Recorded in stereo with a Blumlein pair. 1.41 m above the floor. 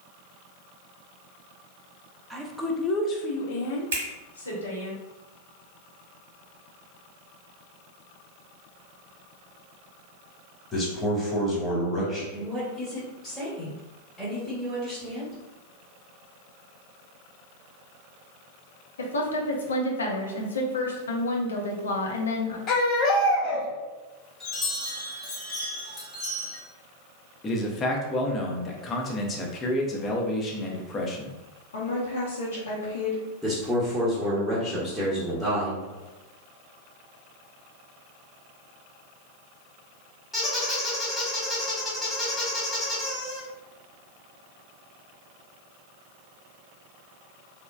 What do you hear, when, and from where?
2.3 s a woman speaking: 10° right, 0.6 m; by 4.9 s 80° left, 1.2 m
3.9 s a finger snap: 55° right, 1.1 m
10.7 s a man speaking: 10° left, 1.3 m
12.3 s a woman speaking: 5° right, 1.0 m
19.0 s a woman speaking: 70° left, 0.6 m
22.7 s a baby crying: 35° left, 1.2 m
24.4 s a chime: 15° left, 1.4 m
27.4 s a man speaking: 25° left, 0.6 m
31.7 s a woman speaking: 65° left, 0.7 m
33.4 s a man speaking: 5° left, 0.9 m
40.3 s a squeak: 5° left, 1.2 m